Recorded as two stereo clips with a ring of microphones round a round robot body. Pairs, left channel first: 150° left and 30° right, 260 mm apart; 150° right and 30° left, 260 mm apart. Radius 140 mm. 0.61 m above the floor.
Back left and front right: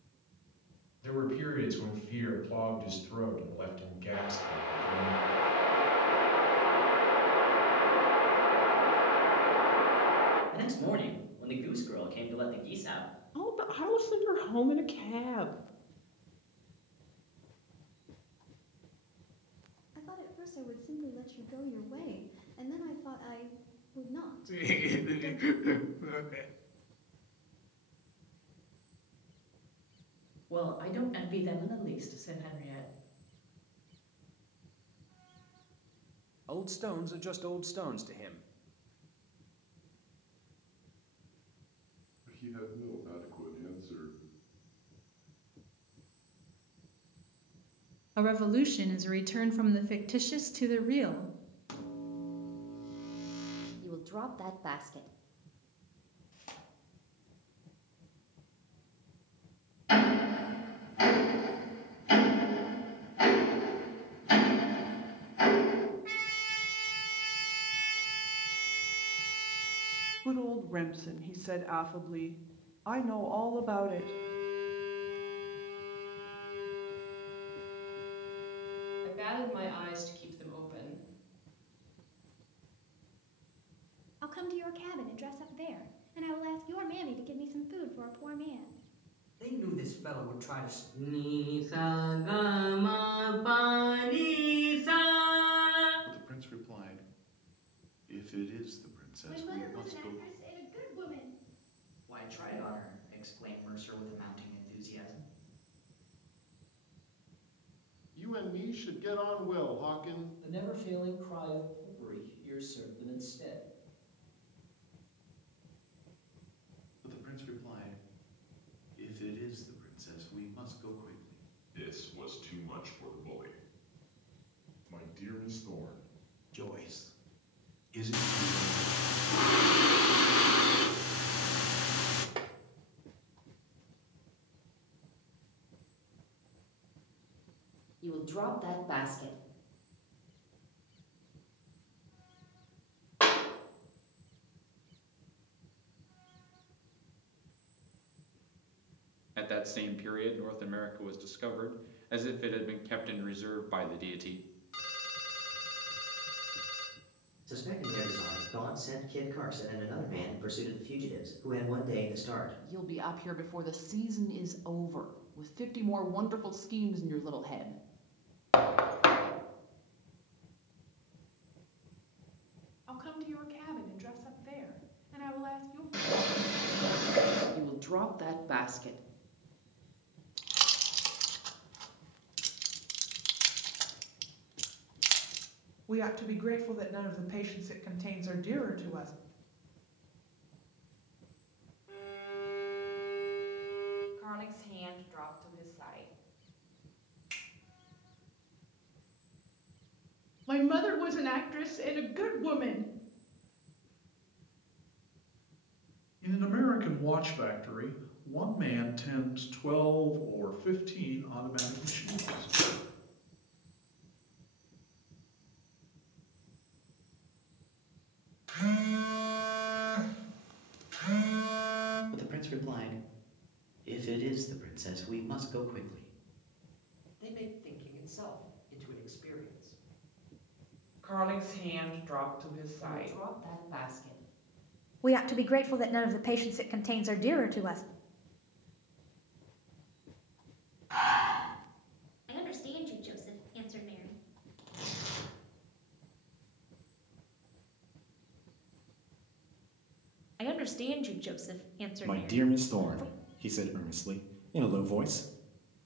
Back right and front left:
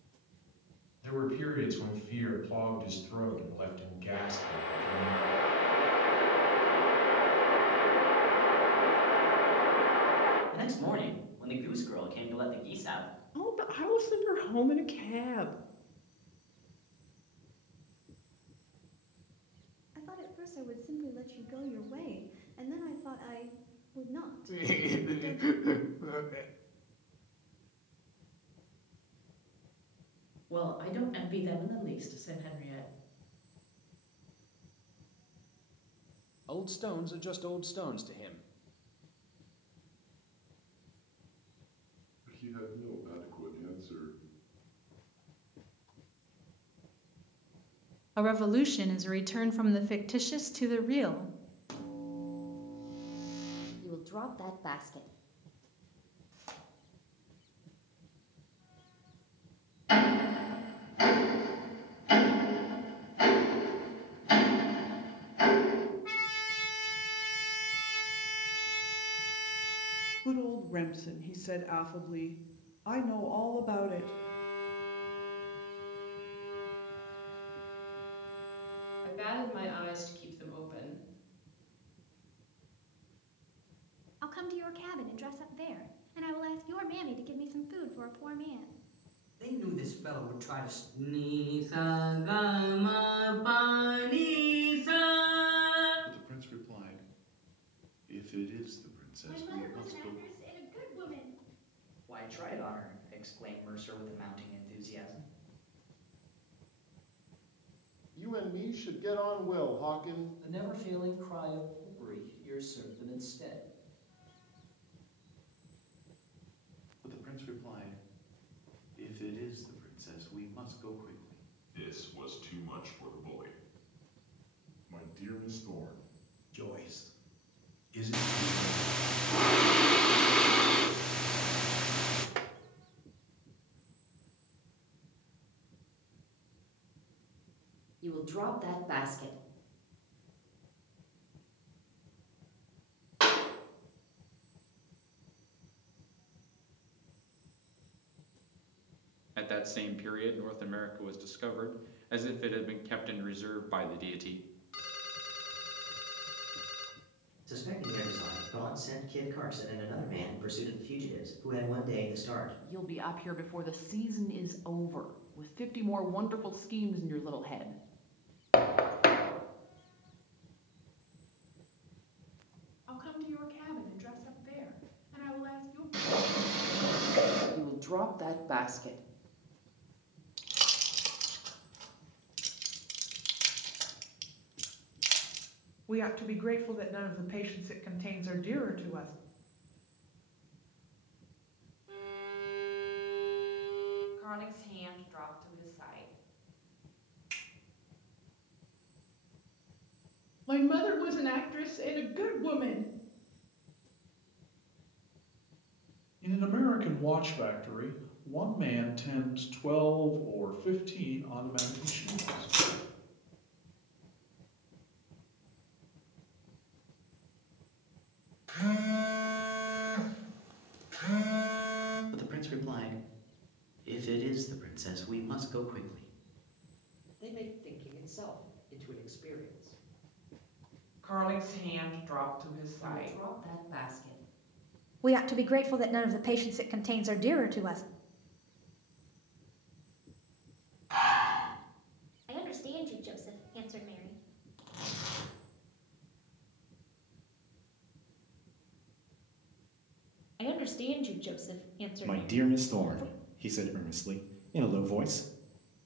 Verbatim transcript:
There were periods when fear clogged his throat and left him gasping for air. The next morning, when the goose girl came to let the geese out, Oh, but I will send her home in a cab. I thought at first I would simply let you go your way, and then I thought I would not. Well, I don't envy them in the least, said Henriette. Old stones are just old stones to him. He had no adequate answer. A revolution is a return from the fictitious to the real. You will drop that basket. Good old Remsen, he said affably. I know all about it. I batted my eyes to keep them open. I'll come to your cabin and dress up there, and I will ask your mammy to give me some food for a poor man. They knew this fellow would try to sneak. But the prince replied, if it is the princess, my mother was an actress and a good woman. Why try it on her? Exclaimed Mercer with a mounting enthusiasm. You and me should get on well, Hawkins. The never-failing cry of Popery here served them instead. But the prince replied, if it is the princess, we must go quickly. This was too much for the bully. My dear Miss Thorne. Joyce, isn't it? You will drop that basket. At that same period, North America was discovered, as if it had been kept in reserve by the deity. Suspecting their design, Dawn sent Kid Carson and another man in pursuit of the fugitives, who had one day to start. You'll be up here before the season is over, with fifty more wonderful schemes in your little head. I'll come to your cabin and dress up there, and I will ask you... You will drop that basket. We ought to be grateful that none of the patients it contains are dearer to us. Carling's hand dropped to his side. My mother was an actress and a good woman. In an American watch factory, one man tends twelve or fifteen automatic machines. But the prince replied, if it is the princess, we must go quickly. They make thinking itself into an experience. Carling's hand dropped to his side. Drop that basket. We ought to be grateful that none of the patients it contains are dearer to us. I understand you, Joseph, answered Mary. I understand you, Joseph, answered My Mary. dear Miss Thorne, he said earnestly, in a low voice.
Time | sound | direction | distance
1.0 | a man speaking | 160° right | 3 m
4.1 | a whoosh | 165° left | 1.4 m
10.5 | a man speaking | 155° right | 2.5 m
13.3 | a woman speaking | 165° right | 0.6 m
19.9 | a woman speaking | 100° left | 0.8 m
24.5 | laughter | 145° left | 0.6 m
30.5 | a woman speaking | 175° right | 1.6 m
36.5 | a man speaking | 95° right | 0.6 m
42.2 | a man speaking | 50° left | 3.5 m
48.2 | a woman speaking | 60° right | 0.7 m
51.7 | a microwave | 135° left | 1.7 m
53.8 | a woman speaking | 90° right | 0.6 m
56.3 | tearing paper | 105° left | 1.1 m
59.9 | ticking | 175° right | 2.5 m
66.0 | a trumpet | 80° right | 1.5 m
70.2 | a woman speaking | 110° right | 0.7 m
73.9 | a violin | 70° right | 1.4 m
79.0 | a woman speaking | 100° right | 2.5 m
84.2 | a woman speaking | 25° left | 0.9 m
89.4 | a man speaking | 70° left | 2.5 m
90.9 | singing | 55° left | 2.0 m
96.0 | a man speaking | 55° left | 1.2 m
99.3 | a woman speaking | 50° left | 3.5 m
102.1 | a man speaking | 125° left | 1.7 m
108.2 | a man speaking | 135° left | 1.1 m
110.4 | a man speaking | 85° left | 3 m
117.0 | a man speaking | 130° left | 1.9 m
121.7 | a man speaking | 160° right | 3 m
124.9 | a man speaking | 60° left | 3.5 m
126.5 | a man speaking | 125° right | 1.5 m
128.1 | breathing | 125° left | 0.6 m
132.4 | tapping | 35° left | 0.5 m
138.0 | a woman speaking | 80° left | 1.5 m
143.2 | a clap | 65° left | 2 m
149.4 | a man speaking | 10° left | 0.8 m
154.7 | a ringtone | straight behind | 1.4 m
157.5 | a man speaking | 40° left | 1.9 m
162.6 | a woman speaking | 80° right | 0.8 m
168.5 | knocking | 155° left | 0.5 m
172.9 | a woman speaking | 120° right | 1.9 m
175.9 | boiling | 70° left | 3.5 m
177.5 | a woman speaking | 40° right | 1.0 m
180.4 | a pop | 35° right | 0.6 m
185.9 | a woman speaking | 80° right | 1.1 m
191.9 | a violin | 80° left | 0.8 m
194.2 | a woman speaking | 130° right | 2 m
197.3 | a finger snap | 60° left | 3.5 m
200.5 | a woman speaking | 120° right | 1.0 m
206.2 | a man speaking | 150° left | 1.3 m
211.6 | tape being pulled | 50° left | 4 m
218.5 | a phone buzzing | 50° right | 0.9 m
222.1 | a man speaking | 20° left | 1.5 m
227.2 | a man speaking | 135° left | 1.7 m
231.0 | a woman speaking | 55° left | 3.5 m
232.8 | a woman speaking | 170° left | 2 m
235.0 | a woman speaking | 85° left | 0.6 m
240.9 | breathing | 50° left | 2.5 m
242.3 | a woman speaking | 110° left | 1.8 m
244.6 | tearing paper | 145° right | 1.8 m
250.4 | a woman speaking | 120° right | 1.0 m
252.0 | a man speaking | 10° left | 0.7 m